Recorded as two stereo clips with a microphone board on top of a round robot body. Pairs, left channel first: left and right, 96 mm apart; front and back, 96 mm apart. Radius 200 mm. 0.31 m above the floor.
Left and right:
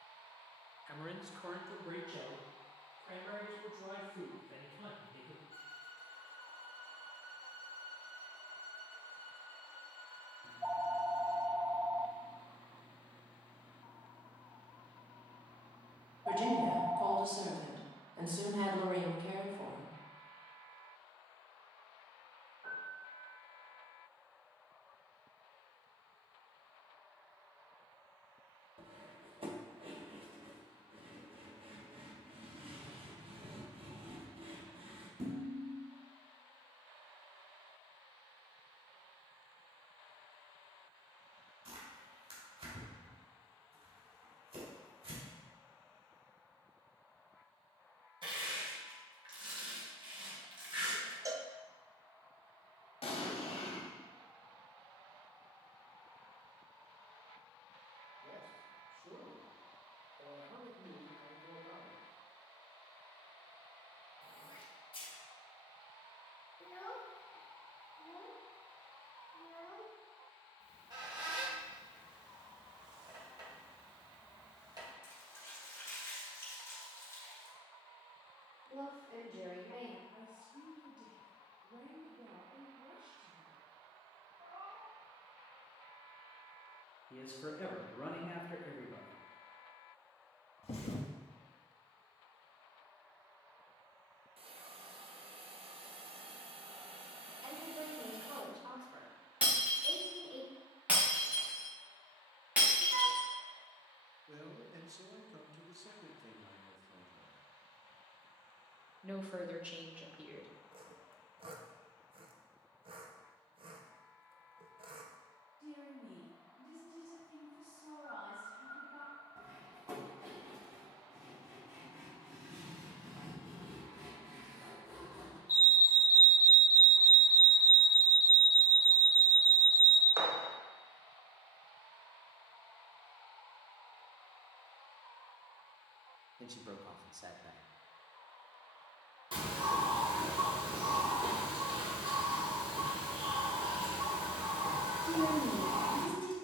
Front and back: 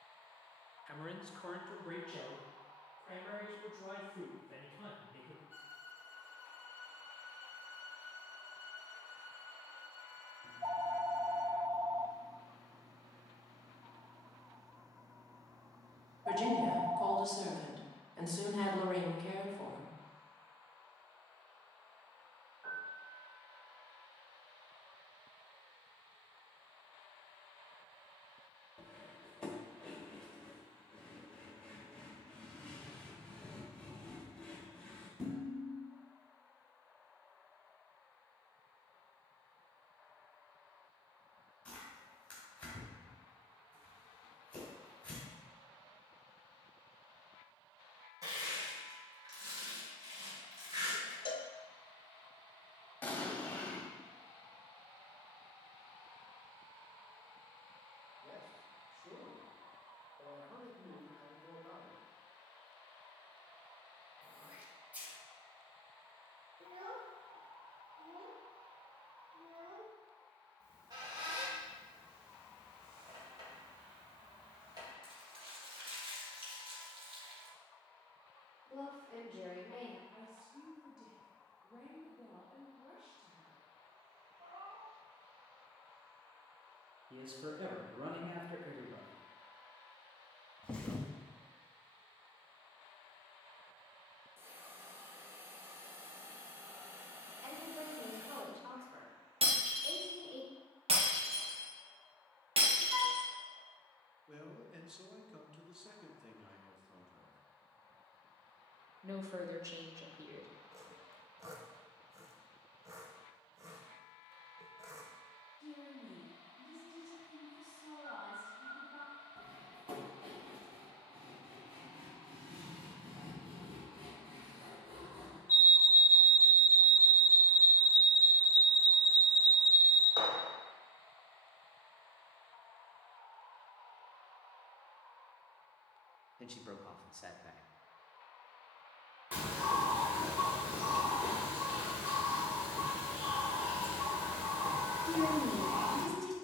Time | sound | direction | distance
0.9 | a man speaking | 75° left | 1.1 m
5.5 | a violin | 110° left | 1.5 m
10.4 | a phone ringing | 160° right | 0.7 m
16.3 | a woman speaking | 85° right | 2 m
22.6 | a piano | 105° right | 3.5 m
28.8 | cutlery clinking | 80° right | 1.4 m
35.2 | dishes clattering | 95° right | 3 m
41.6 | tearing paper | 75° right | 2.5 m
48.2 | crushing | 125° right | 2.5 m
51.2 | a cowbell | 35° right | 0.7 m
53.0 | an explosion | 75° left | 1.1 m
58.2 | a man speaking | 95° right | 1.9 m
64.2 | throat clearing | 110° left | 1.8 m
66.6 | a child speaking | 160° left | 1.3 m
70.6 | a squeak | 135° right | 2 m
75.0 | crumpling | 155° left | 2.5 m
78.7 | a woman speaking | 80° right | 2.5 m
80.1 | a woman speaking | 95° right | 1.5 m
84.4 | a cat meowing | 135° right | 0.8 m
87.1 | a man speaking | 165° left | 1.8 m
90.6 | a thud | 80° left | 0.7 m
94.4 | a hiss | 115° right | 0.7 m
97.4 | a woman speaking | 120° right | 2.0 m
99.4 | breaking glass | 165° right | 1.7 m
102.9 | a flute | 100° right | 0.5 m
104.3 | a man speaking | 100° right | 1.4 m
109.0 | a woman speaking | 155° right | 1.5 m
110.7 | sawing | 120° right | 0.6 m
115.6 | a woman speaking | 85° right | 3.5 m
118.0 | a bird | 145° left | 2.5 m
119.4 | cutlery clinking | 150° right | 2 m
125.5 | a fire alarm | 145° right | 2.0 m
130.2 | a gunshot | 150° right | 0.8 m
136.4 | a man speaking | 75° right | 1.0 m
139.3 | a bird | 110° right | 1.8 m
145.1 | a woman speaking | 85° left | 2 m